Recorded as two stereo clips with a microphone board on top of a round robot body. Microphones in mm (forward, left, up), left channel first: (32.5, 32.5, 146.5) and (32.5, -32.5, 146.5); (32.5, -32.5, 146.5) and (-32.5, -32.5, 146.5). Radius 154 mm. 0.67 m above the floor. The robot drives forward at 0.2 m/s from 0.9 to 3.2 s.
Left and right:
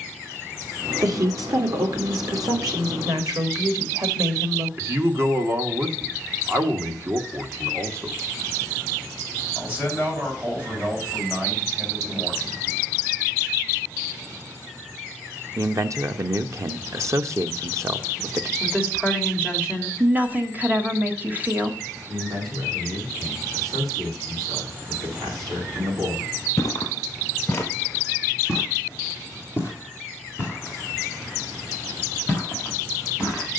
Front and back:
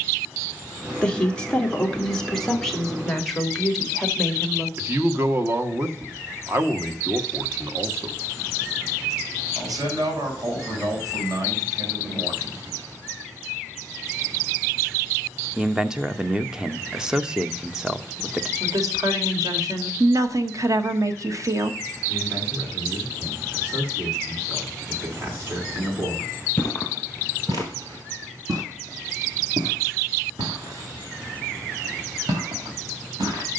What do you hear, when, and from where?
1.0 s a woman speaking: 75° right, 2 m; by 4.7 s 85° right, 2 m
4.8 s a man speaking: 130° right, 1.3 m
9.6 s a man speaking: 150° right, 5 m
15.6 s a man speaking: 105° right, 0.8 m
18.6 s a woman speaking: 160° right, 2.5 m
20.0 s a woman speaking: 150° right, 1.3 m
22.1 s a man speaking: 125° right, 6 m
26.6 s footsteps: 60° left, 0.7 m; by 33.5 s 160° right, 4.5 m